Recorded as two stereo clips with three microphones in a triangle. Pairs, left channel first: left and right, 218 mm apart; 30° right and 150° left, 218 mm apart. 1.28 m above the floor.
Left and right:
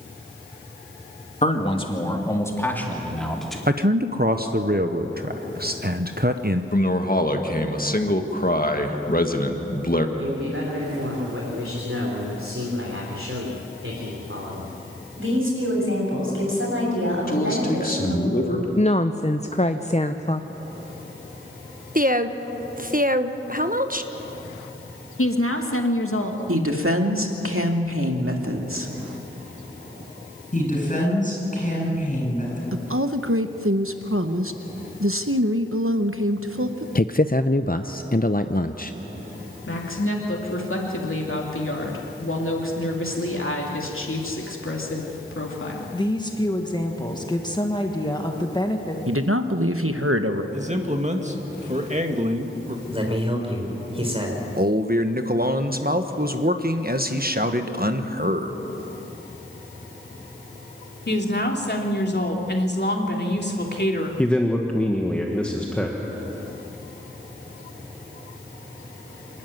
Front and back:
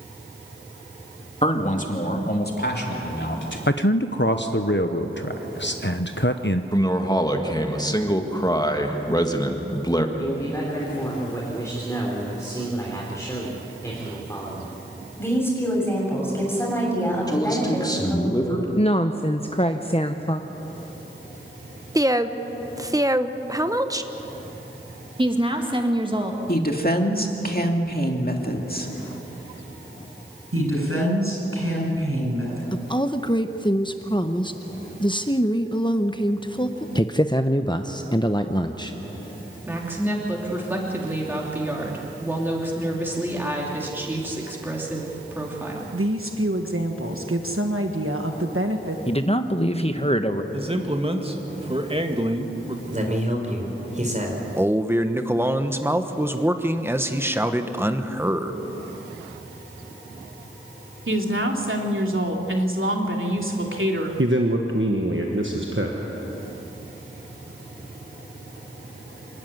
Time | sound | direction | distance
1.4 | a man speaking | 30° left | 2 m
3.7 | a man speaking | 50° right | 0.8 m
6.7 | a man speaking | 40° left | 1.6 m
10.2 | a man speaking | 105° right | 3.5 m
15.2 | a woman speaking | 110° right | 7 m
17.3 | a man speaking | 40° left | 3.5 m
18.8 | a woman speaking | 30° left | 0.7 m
21.9 | a woman speaking | 135° right | 1.1 m
25.2 | a woman speaking | 85° left | 2 m
26.5 | a woman speaking | 75° right | 2.5 m
30.5 | a woman speaking | 145° left | 9 m
32.7 | a woman speaking | 100° right | 0.8 m
37.0 | a man speaking | 40° left | 0.5 m
39.7 | a woman speaking | 70° left | 3 m
45.9 | a woman speaking | 160° left | 1.5 m
49.1 | a man speaking | 95° right | 1.2 m
50.5 | a man speaking | 145° right | 1.9 m
52.9 | a man speaking | 155° right | 4.5 m
54.6 | a man speaking | 130° right | 1.2 m
61.1 | a woman speaking | 130° left | 2.5 m
64.2 | a man speaking | 175° left | 1.4 m